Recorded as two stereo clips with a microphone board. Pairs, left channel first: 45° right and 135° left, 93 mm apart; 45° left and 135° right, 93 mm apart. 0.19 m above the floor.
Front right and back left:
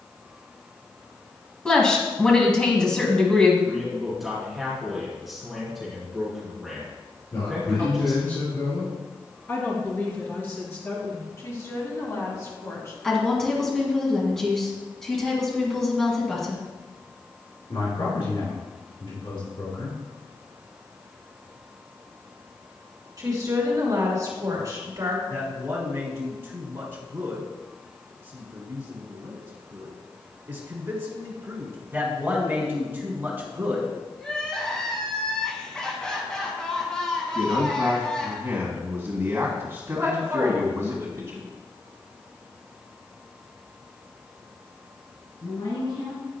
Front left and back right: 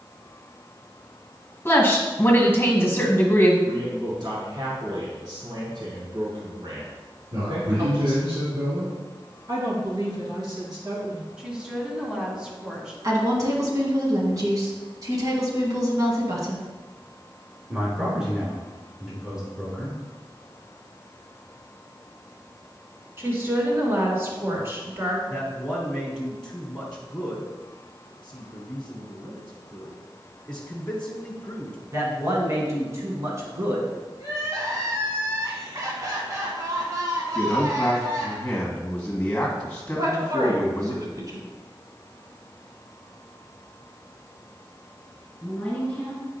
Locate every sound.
1.6 s a woman speaking: 25° left, 1.5 m
3.6 s a man speaking: 135° right, 2 m
7.3 s a man speaking: 90° right, 3 m
9.5 s a woman speaking: 105° right, 3 m
11.4 s a woman speaking: 65° right, 1.9 m
13.0 s a woman speaking: 130° right, 1.6 m
17.7 s a man speaking: 55° right, 2.5 m
23.2 s a woman speaking: 170° left, 2 m
25.3 s a man speaking: 115° left, 1.2 m
31.9 s a man speaking: 170° right, 1.5 m
34.2 s crying: 120° right, 1.3 m
37.4 s a man speaking: 105° left, 1.8 m
39.9 s a man speaking: 165° right, 2.5 m
45.4 s a woman speaking: 25° right, 1.9 m